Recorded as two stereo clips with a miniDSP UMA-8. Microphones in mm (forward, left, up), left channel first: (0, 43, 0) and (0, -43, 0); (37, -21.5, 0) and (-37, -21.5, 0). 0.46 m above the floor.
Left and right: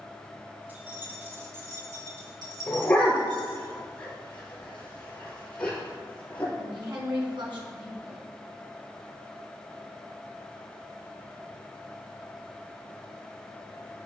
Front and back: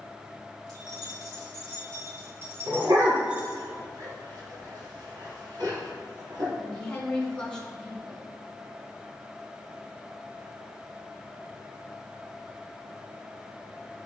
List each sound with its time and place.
0.7 s keys jangling: 160° right, 4 m; by 3.6 s 100° right, 3.5 m
2.7 s a dog barking: 165° left, 4 m
6.5 s a woman speaking: 80° right, 4.5 m